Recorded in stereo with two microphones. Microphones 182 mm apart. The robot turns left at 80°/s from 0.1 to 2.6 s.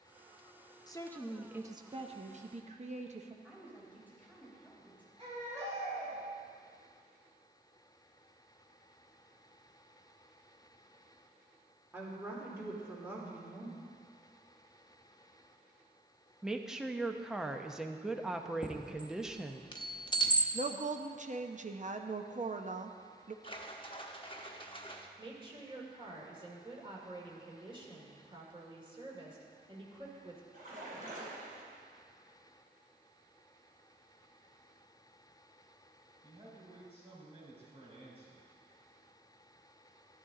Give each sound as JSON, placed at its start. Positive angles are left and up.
{"t": 0.9, "sound": "a woman speaking", "azimuth_deg": 35, "distance_m": 0.8}
{"t": 3.4, "sound": "a woman speaking", "side_deg": -10, "distance_m": 3.5}
{"t": 5.2, "sound": "a baby crying", "side_deg": -30, "distance_m": 4.5}
{"t": 11.9, "sound": "a woman speaking", "side_deg": -10, "distance_m": 2.5}
{"t": 16.4, "sound": "a woman speaking", "side_deg": -5, "distance_m": 0.7}
{"t": 18.6, "sound": "a chime", "side_deg": 25, "distance_m": 0.9}
{"t": 20.5, "sound": "a woman speaking", "side_deg": -45, "distance_m": 0.7}
{"t": 23.4, "sound": "a splash", "side_deg": 30, "distance_m": 0.9}
{"t": 25.2, "sound": "a woman speaking", "side_deg": -25, "distance_m": 2.0}
{"t": 30.5, "sound": "a splash", "side_deg": -50, "distance_m": 3.0}
{"t": 36.2, "sound": "a man speaking", "side_deg": -35, "distance_m": 4.5}